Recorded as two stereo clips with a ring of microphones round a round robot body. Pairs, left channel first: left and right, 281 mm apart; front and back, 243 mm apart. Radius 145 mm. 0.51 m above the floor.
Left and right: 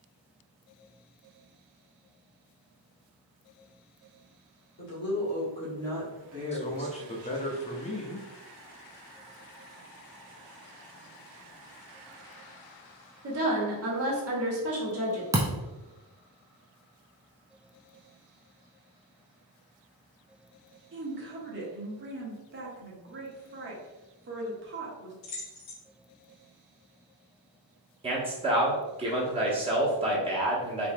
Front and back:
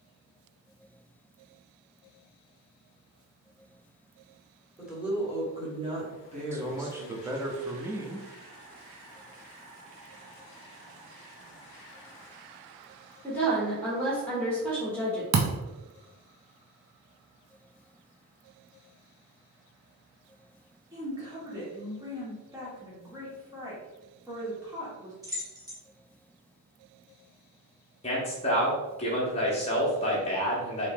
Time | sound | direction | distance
4.8 | a woman speaking | 90° left | 1.6 m
6.5 | a man speaking | 115° left | 0.7 m
13.2 | a woman speaking | 85° right | 1.4 m
15.3 | a thud | 165° right | 0.5 m
20.9 | a woman speaking | 110° right | 1.3 m
25.2 | keys jangling | 105° left | 1.4 m
28.0 | a man speaking | 40° right | 0.9 m